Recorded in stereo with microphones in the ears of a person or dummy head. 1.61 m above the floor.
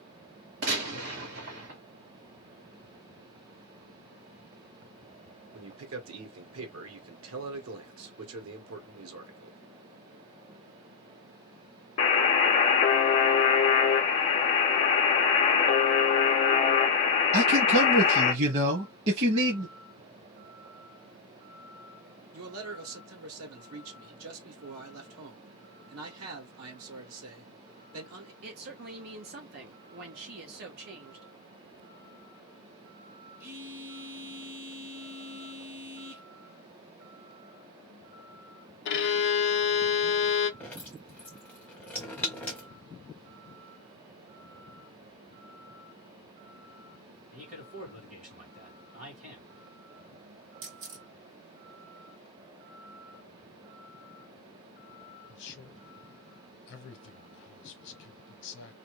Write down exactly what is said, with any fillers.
When you pick up the evening paper, you can tell at a glance which are the important news articles. I can come with you, you know, if you need... Your letter of September seventh reached me just before I left home, and I have, I am sorry to say, been un... It certainly means something when she is so changed. He could afford litigation like that. I can't. Sure, everything in the house was kept inside.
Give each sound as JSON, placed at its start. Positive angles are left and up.
{"t": 0.6, "sound": "a gunshot", "side_deg": -55, "distance_m": 1.7}
{"t": 5.5, "sound": "a man speaking", "side_deg": -80, "distance_m": 1.2}
{"t": 12.0, "sound": "a buzzer", "side_deg": 30, "distance_m": 0.7}
{"t": 17.3, "sound": "a man speaking", "side_deg": -35, "distance_m": 0.8}
{"t": 22.3, "sound": "a man speaking", "side_deg": -85, "distance_m": 1.3}
{"t": 28.4, "sound": "a woman speaking", "side_deg": -50, "distance_m": 1.0}
{"t": 33.4, "sound": "a phone buzzing", "side_deg": -20, "distance_m": 0.6}
{"t": 38.9, "sound": "a violin", "side_deg": 55, "distance_m": 0.5}
{"t": 40.6, "sound": "dripping", "side_deg": 5, "distance_m": 1.0}
{"t": 47.3, "sound": "a man speaking", "side_deg": -45, "distance_m": 1.8}
{"t": 50.6, "sound": "a camera shutter", "side_deg": -45, "distance_m": 1.6}
{"t": 55.3, "sound": "a man speaking", "side_deg": 55, "distance_m": 0.9}